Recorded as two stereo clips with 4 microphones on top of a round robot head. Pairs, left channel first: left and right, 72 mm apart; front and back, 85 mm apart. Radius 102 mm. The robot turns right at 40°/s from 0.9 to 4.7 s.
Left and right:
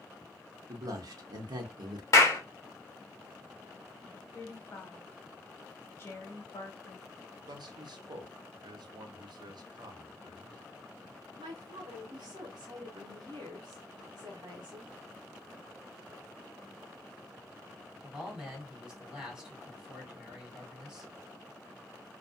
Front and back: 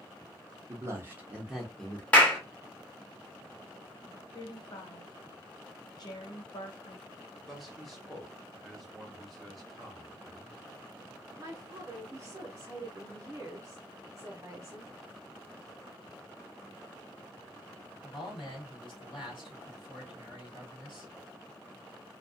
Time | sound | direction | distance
0.7 | a man speaking | 120° right | 0.8 m
2.1 | a clap | 70° left | 0.5 m
4.3 | a woman speaking | 20° left | 1.1 m
7.5 | a man speaking | 90° right | 0.7 m
11.4 | a woman speaking | 115° right | 0.6 m
18.0 | a man speaking | 15° right | 1.7 m